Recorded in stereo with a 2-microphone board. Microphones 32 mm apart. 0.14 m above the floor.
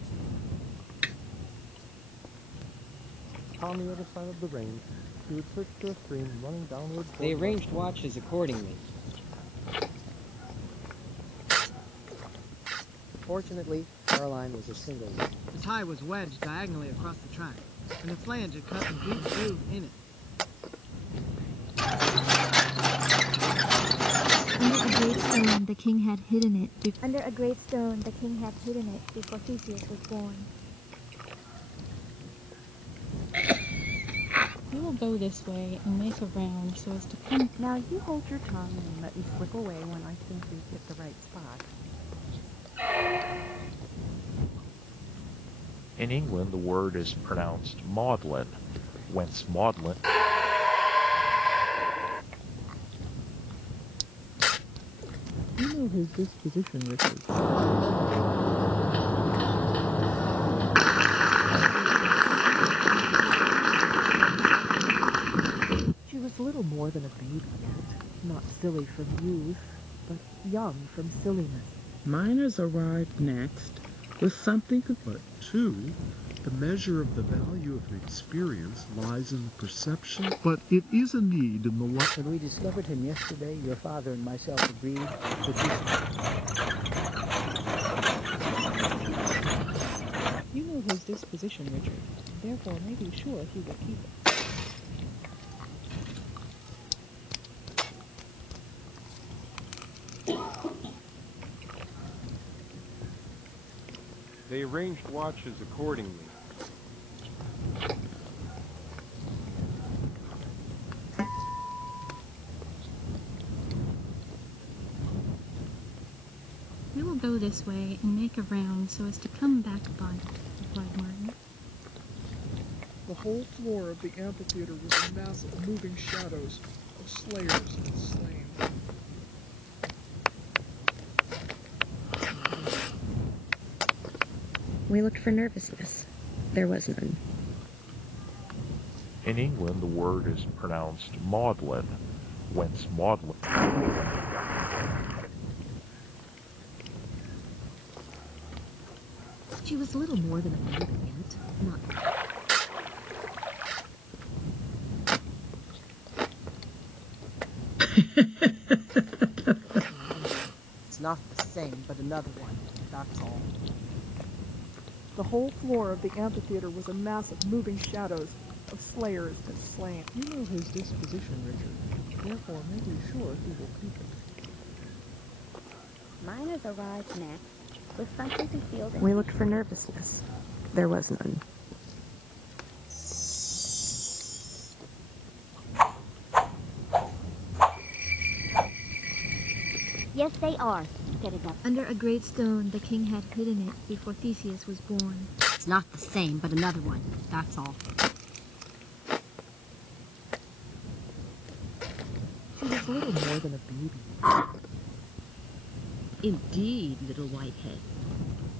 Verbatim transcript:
On the other side of the range, he would switch to a stream running downward. They arranged watches accordingly. Fortunately, Caroline was a single one. The tie was wedged diagonally across the track, and the flange had cut a deep groove in it. Under a great stone, the king had hidden it. Under a great stone, the king had hidden it before Theseus was born. We will go this way and make a round so as to come. Now you hold your tongue and let me slip away when I think we've hit the right spot. In England, the word is pronounced maudlin, whence maudlin. You know his disposition, Richard. She was little more than a baby yet, not silly from youth, but young from silliness. Miners arrived next with something to put. Two, the measure of the value of experience lies in the perception, but it is a need in the life. When we discovered him yesterday, your father and myself agreed that he... You know his disposition, Richard. Therefore, may be sure he will keep it. They arranged watches accordingly. We will go this way and make a round so as to come back by, replied Martin. The whole floor of the amphitheater was a mass of moving shadows, of slayers and slain. We looked for nervousness. There was none. In England, the word is pronounced maudlin, whence maudlin. She was little more than a baby yet, not... It's not the same, but another one, that's all. The whole floor of the amphitheater was a mass of moving shadows, of slayers and slain. You know his disposition, Richard. Therefore, may be sure he will keep it. Miners arrived next, with something concealed in... We looked for nervousness. There was none. Yes, they are. Set it up. Under a great stone, the king had hidden it before Theseus was born. It's not the same, but another one. That's all. She was little more than a baby. Indeed, little whitehead.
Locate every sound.
1.0 s a snare drum: 60° right (ahead or behind)
3.5 s a man speaking: 70° right (ahead or behind)
7.2 s a man speaking: 40° left (ahead or behind)
13.3 s a man speaking: 15° right (ahead or behind)
15.5 s a man speaking: 10° left (ahead or behind)
21.8 s cutlery clinking: 10° left (ahead or behind)
24.6 s a woman speaking: 5° right (ahead or behind)
27.0 s a woman speaking: 55° right (ahead or behind)
33.3 s a cough: 55° right (ahead or behind)
34.7 s a woman speaking: 25° left (ahead or behind)
37.6 s a woman speaking: 85° right
42.8 s a squeak: 65° right (ahead or behind)
46.0 s a man speaking: 30° left (ahead or behind)
50.0 s a scream: 5° left (ahead or behind)
55.6 s a woman speaking: 50° right (ahead or behind)
57.3 s a sliding door: 55° left (ahead or behind)
60.8 s a clap: 20° right (ahead or behind)
66.1 s a woman speaking: 50° right (ahead or behind)
72.0 s a woman speaking: 30° right (ahead or behind)
75.0 s a man speaking: 10° left (ahead or behind)
80.4 s a man speaking: 20° left (ahead or behind)
82.2 s a man speaking: 55° right (ahead or behind)
85.0 s cutlery clinking: centre (ahead or behind)
90.5 s a woman speaking: centre (ahead or behind)
94.2 s breaking glass: 25° left (ahead or behind)
100.3 s a cough: 55° left (ahead or behind)
104.5 s a man speaking: 75° right (ahead or behind)
111.2 s a guitar: 10° right (ahead or behind)
117.0 s a woman speaking: 30° right (ahead or behind)
123.1 s a woman speaking: 35° left (ahead or behind)
129.9 s a clap: 25° left (ahead or behind)
134.9 s a woman speaking: 50° left (ahead or behind)
139.3 s a man speaking: 35° left (ahead or behind)
143.4 s a splash: 70° right (ahead or behind)
149.7 s a woman speaking: 5° left (ahead or behind)
151.9 s a splash: 75° right (ahead or behind)
157.8 s a giggle: 35° right (ahead or behind)
160.9 s a woman speaking: 20° left (ahead or behind)
165.2 s a woman speaking: 75° right (ahead or behind)
170.1 s a woman speaking: 20° left (ahead or behind)
176.2 s a woman speaking: 35° left (ahead or behind)
179.0 s a woman speaking: 70° right (ahead or behind)
182.9 s a chime: 5° right (ahead or behind)
185.8 s a whoosh: 5° left (ahead or behind)
187.7 s a bell: 65° right (ahead or behind)
190.2 s a woman speaking: 10° right (ahead or behind)
191.6 s a woman speaking: 35° right (ahead or behind)
195.6 s a woman speaking: 25° right (ahead or behind)
202.6 s a woman speaking: 60° right (ahead or behind)
204.2 s a whoosh: 35° left (ahead or behind)
206.2 s a woman speaking: 30° right (ahead or behind)